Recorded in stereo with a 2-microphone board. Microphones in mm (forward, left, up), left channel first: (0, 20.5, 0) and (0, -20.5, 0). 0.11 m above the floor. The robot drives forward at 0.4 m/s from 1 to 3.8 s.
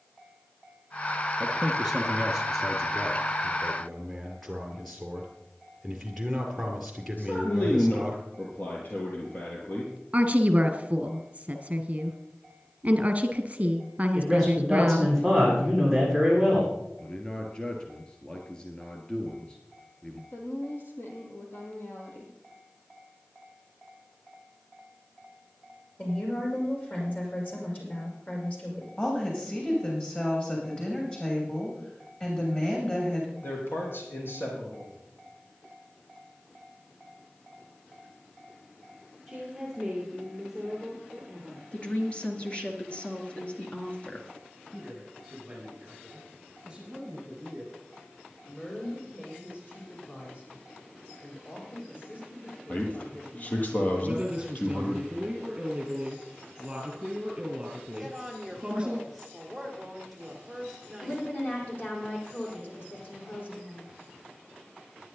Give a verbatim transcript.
"I come for something else besides a dog," replied the young man, drawing his sword. "And if you do not promise to give me your Certainly youngest not," daughter—" replied Toad emphatically. "Archie, you are a fool," said Sir Hugh. And Archie could see by his It rests brother's with brow. Dodson and Fogg. You know that very well. "But in our judgments, like as in our doings, we—" Suddenly smitten with unreality. "And here our little friends I've heard so much about," cried Mister Whitney. All had seated themselves at the dinner table, and Amanda had their parts inseparable. "She has made you miserable forever." The dream censorship itself is the author. "Here, this is my new couple. This is one make of real." Merlin became his chief advisor, and often assisted the king on his six thousand whether this was done legally or illegally, logically or illogically. Get on your clothes, for we're going to a first night. It would have been an act of downright cruelty to this victim opposing him.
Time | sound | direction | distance
1.4 | a man speaking | 5° right (ahead or behind) | 1.3 m
7.2 | a man speaking | 45° left (ahead or behind) | 2.5 m
10.1 | a woman speaking | 35° right (ahead or behind) | 1.4 m
14.1 | a man speaking | 5° left (ahead or behind) | 8 m
17.0 | a man speaking | 20° left (ahead or behind) | 1.7 m
20.3 | a woman speaking | 65° left (ahead or behind) | 3.5 m
26.0 | a woman speaking | 40° left (ahead or behind) | 6.5 m
29.0 | a woman speaking | 30° left (ahead or behind) | 7 m
33.4 | a man speaking | 70° left (ahead or behind) | 5 m
39.3 | a woman speaking | 5° right (ahead or behind) | 2.5 m
41.7 | a woman speaking | 25° left (ahead or behind) | 2 m
44.7 | a man speaking | 15° right (ahead or behind) | 6 m
48.5 | a woman speaking | 45° left (ahead or behind) | 5.5 m
52.7 | a man speaking | 40° left (ahead or behind) | 3 m
54.0 | a woman speaking | 25° right (ahead or behind) | 2.5 m
58.0 | a woman speaking | centre (ahead or behind) | 2.5 m
61.0 | a woman speaking | 45° left (ahead or behind) | 5.5 m